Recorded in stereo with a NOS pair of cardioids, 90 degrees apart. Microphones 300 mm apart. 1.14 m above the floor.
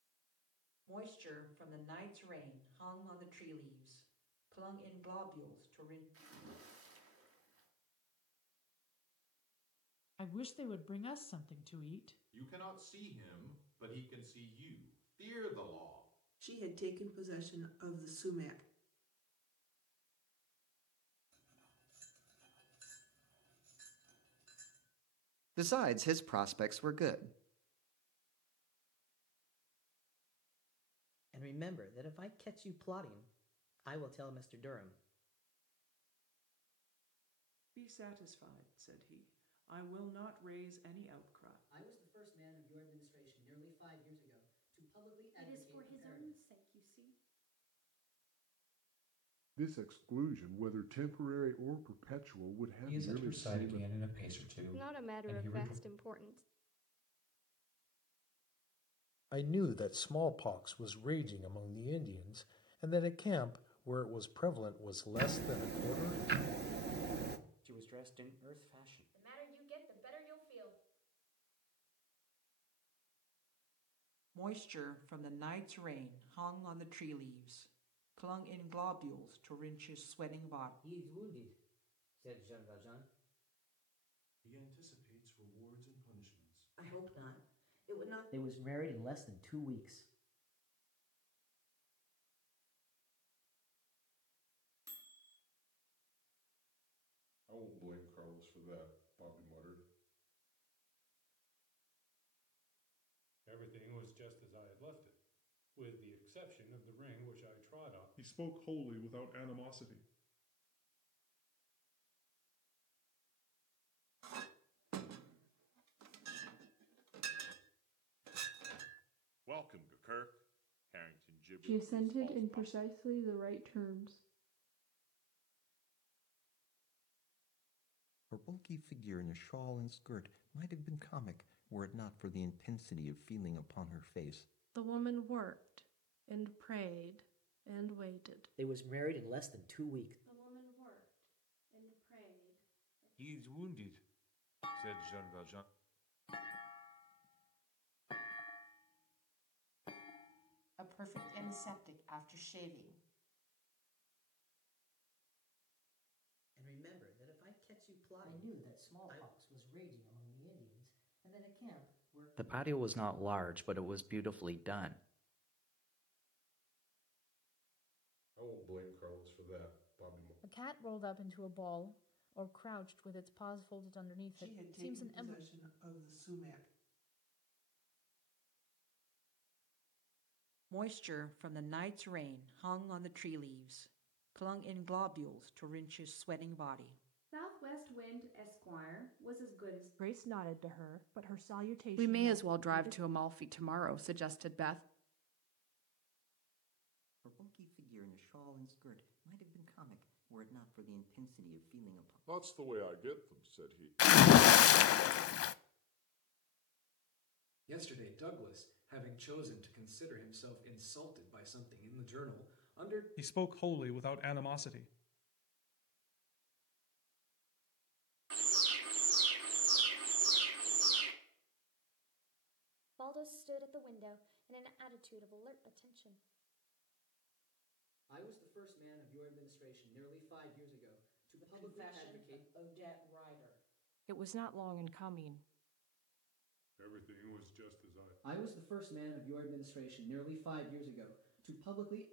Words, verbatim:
Moisture from the night's rain hung on the tree leaves, clung in globules to rin- I wish they would bring us something to eat. You cannot see him, but he can see you. Fear the law. She had taken possession of the sumac. Besides, his prospects were good. And remember that if I catch you plotting, I will tell Mister Durham. Be satisfied, said he. I will not raise any outcry. I was the first man of your administration nearly five years ago to publicly advocate. It is for his own sake, you see. This exclusion, whether temporary or perpetual, would have... He is at her side again in a pace or two. Not a matter of vast importance. I knew that smallpox was raging among the Indians, and that a camp where it was prevalent was less than a quarter. She was dressed in earth fashion. The madder you get, the better you'll feel. Moisture from the night's rain hung on the tree leaves, clung in globules to Wrench's sweating body. He is wounded, said Jean Valjean. He anticipates rewards and punishments. I hope not. It would not... They was married in less than two weeks. I won't blame Carlos for that, Bobby muttered. Everything was just as I had left it, with the exception of the ring which I trod on. He spoke wholly without animosity. Welcome, Gurkirk. Harrington gibbered. She assented in precisely the right terms. Her bulky figure in a shawl and skirt might have been comic were it not for the intensity of feeling upon her face. The woman worked and prayed and waited. They was married in less than two weeks. The woman worked and prayed. He is wounded, said Jean Valjean. A perfect antiseptic after shaving. And remember that if I catch you plotting... I knew that smallpox I... was raging among the Indians, and that a camp where... The patio was not large, but it was beautifully done. I won't blame Carlos for that, Bobby. A cat rolled up into a ball, or crouched with its paws folded underneath she it. She had taken Seems an possession em- of the sumac. Moisture from the night's rain hung on the tree leaves, clung in globules to Wrench's sweating body. Southwest Wind, Esquire, was as good as... Grace nodded to her, but her salutation... We may as well drive to Amalfi tomorrow, suggested Beth. Her bulky figure in a shawl and skirt might have been comic were it not for the intensity of feeling upon... That's the way I get them, said he. Yesterday, Douglas, having chosen to consider himself insulted by something in the journal, under... He spoke wholly without animosity. Baldo stood at the window in an attitude of alert attention. I was the first man of your administration nearly five years ago to publicly advocate Odette Rider. It was not long in coming. Everything was just as I... I was the first man of your administration nearly five years ago to publicly...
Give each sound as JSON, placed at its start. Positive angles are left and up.
{"t": 0.9, "sound": "a woman speaking", "azimuth_deg": -40, "distance_m": 5.0}
{"t": 6.1, "sound": "a splash", "azimuth_deg": -50, "distance_m": 2.5}
{"t": 10.2, "sound": "a woman speaking", "azimuth_deg": 20, "distance_m": 0.9}
{"t": 12.3, "sound": "a man speaking", "azimuth_deg": -55, "distance_m": 4.0}
{"t": 16.4, "sound": "a woman speaking", "azimuth_deg": -45, "distance_m": 2.5}
{"t": 21.3, "sound": "cutlery clinking", "azimuth_deg": -55, "distance_m": 4.0}
{"t": 25.6, "sound": "a man speaking", "azimuth_deg": -65, "distance_m": 0.6}
{"t": 31.3, "sound": "a man speaking", "azimuth_deg": 0, "distance_m": 0.7}
{"t": 37.8, "sound": "a woman speaking", "azimuth_deg": -40, "distance_m": 1.5}
{"t": 41.7, "sound": "a man speaking", "azimuth_deg": -40, "distance_m": 6.5}
{"t": 45.4, "sound": "a woman speaking", "azimuth_deg": -40, "distance_m": 1.8}
{"t": 49.6, "sound": "a man speaking", "azimuth_deg": -55, "distance_m": 0.6}
{"t": 52.9, "sound": "a man speaking", "azimuth_deg": -30, "distance_m": 6.0}
{"t": 54.7, "sound": "a woman speaking", "azimuth_deg": 0, "distance_m": 0.7}
{"t": 59.3, "sound": "a man speaking", "azimuth_deg": 15, "distance_m": 0.6}
{"t": 65.2, "sound": "ticking", "azimuth_deg": -35, "distance_m": 1.0}
{"t": 67.7, "sound": "a man speaking", "azimuth_deg": -15, "distance_m": 1.6}
{"t": 69.1, "sound": "a woman speaking", "azimuth_deg": -60, "distance_m": 4.5}
{"t": 74.3, "sound": "a woman speaking", "azimuth_deg": -65, "distance_m": 1.4}
{"t": 80.8, "sound": "a man speaking", "azimuth_deg": -5, "distance_m": 4.0}
{"t": 84.4, "sound": "a man speaking", "azimuth_deg": -40, "distance_m": 5.0}
{"t": 86.8, "sound": "a woman speaking", "azimuth_deg": -45, "distance_m": 5.5}
{"t": 88.3, "sound": "a man speaking", "azimuth_deg": 0, "distance_m": 1.4}
{"t": 94.9, "sound": "a microwave", "azimuth_deg": -10, "distance_m": 2.5}
{"t": 97.5, "sound": "a man speaking", "azimuth_deg": -30, "distance_m": 5.5}
{"t": 103.5, "sound": "a man speaking", "azimuth_deg": -25, "distance_m": 3.5}
{"t": 108.2, "sound": "a man speaking", "azimuth_deg": 5, "distance_m": 1.9}
{"t": 114.2, "sound": "a clink", "azimuth_deg": -60, "distance_m": 0.9}
{"t": 119.5, "sound": "a man speaking", "azimuth_deg": -35, "distance_m": 0.9}
{"t": 121.6, "sound": "a woman speaking", "azimuth_deg": -50, "distance_m": 0.8}
{"t": 128.3, "sound": "a man speaking", "azimuth_deg": 35, "distance_m": 0.5}
{"t": 134.8, "sound": "a woman speaking", "azimuth_deg": -55, "distance_m": 0.8}
{"t": 138.6, "sound": "a man speaking", "azimuth_deg": -30, "distance_m": 1.3}
{"t": 140.2, "sound": "a woman speaking", "azimuth_deg": -45, "distance_m": 3.5}
{"t": 143.2, "sound": "a man speaking", "azimuth_deg": 5, "distance_m": 1.0}
{"t": 144.6, "sound": "a clunk", "azimuth_deg": 15, "distance_m": 0.7}
{"t": 150.8, "sound": "a woman speaking", "azimuth_deg": -10, "distance_m": 2.0}
{"t": 156.6, "sound": "a man speaking", "azimuth_deg": -10, "distance_m": 4.5}
{"t": 158.2, "sound": "a man speaking", "azimuth_deg": -15, "distance_m": 3.0}
{"t": 162.4, "sound": "a man speaking", "azimuth_deg": -5, "distance_m": 0.6}
{"t": 168.4, "sound": "a man speaking", "azimuth_deg": -35, "distance_m": 4.5}
{"t": 170.4, "sound": "a woman speaking", "azimuth_deg": 15, "distance_m": 0.7}
{"t": 174.3, "sound": "a woman speaking", "azimuth_deg": -25, "distance_m": 5.5}
{"t": 180.7, "sound": "a woman speaking", "azimuth_deg": -40, "distance_m": 0.6}
{"t": 187.3, "sound": "a woman speaking", "azimuth_deg": -40, "distance_m": 2.5}
{"t": 190.0, "sound": "a woman speaking", "azimuth_deg": -70, "distance_m": 0.5}
{"t": 192.0, "sound": "a woman speaking", "azimuth_deg": -50, "distance_m": 0.6}
{"t": 197.2, "sound": "a man speaking", "azimuth_deg": -70, "distance_m": 1.3}
{"t": 202.3, "sound": "a man speaking", "azimuth_deg": -20, "distance_m": 1.0}
{"t": 204.0, "sound": "a splash", "azimuth_deg": 50, "distance_m": 0.5}
{"t": 207.7, "sound": "a man speaking", "azimuth_deg": -50, "distance_m": 3.0}
{"t": 213.2, "sound": "a man speaking", "azimuth_deg": 35, "distance_m": 0.6}
{"t": 218.3, "sound": "an alarm", "azimuth_deg": -55, "distance_m": 1.8}
{"t": 223.0, "sound": "a woman speaking", "azimuth_deg": -20, "distance_m": 1.1}
{"t": 228.1, "sound": "a man speaking", "azimuth_deg": -35, "distance_m": 3.5}
{"t": 231.4, "sound": "a woman speaking", "azimuth_deg": -40, "distance_m": 5.0}
{"t": 234.1, "sound": "a woman speaking", "azimuth_deg": -65, "distance_m": 0.5}
{"t": 236.8, "sound": "a man speaking", "azimuth_deg": -45, "distance_m": 2.0}
{"t": 238.2, "sound": "a man speaking", "azimuth_deg": -70, "distance_m": 1.6}